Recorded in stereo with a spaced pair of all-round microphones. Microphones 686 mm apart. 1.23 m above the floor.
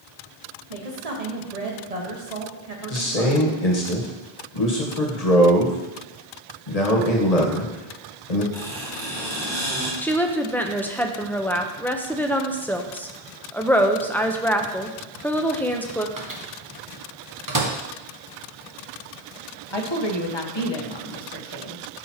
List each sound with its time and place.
0.7 s a woman speaking: 60° right (ahead or behind), 1.5 m
2.9 s a man speaking: 65° left (ahead or behind), 1.5 m
8.5 s a squeak: 5° left (ahead or behind), 2 m
10.0 s a woman speaking: 5° left (ahead or behind), 0.7 m
16.2 s a microwave: 30° right (ahead or behind), 1.1 m
19.7 s a woman speaking: 40° left (ahead or behind), 1.1 m